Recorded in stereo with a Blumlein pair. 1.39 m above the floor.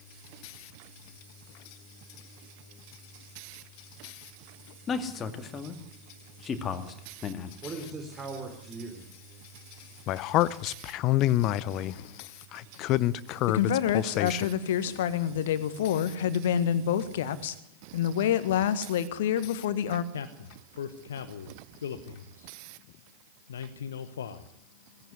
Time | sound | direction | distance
4.9 | a man speaking | 25° left | 2 m
7.6 | a man speaking | 20° right | 3.5 m
10.1 | a man speaking | 40° left | 0.8 m
13.5 | a woman speaking | 55° left | 1.6 m
20.1 | a man speaking | 60° left | 1.1 m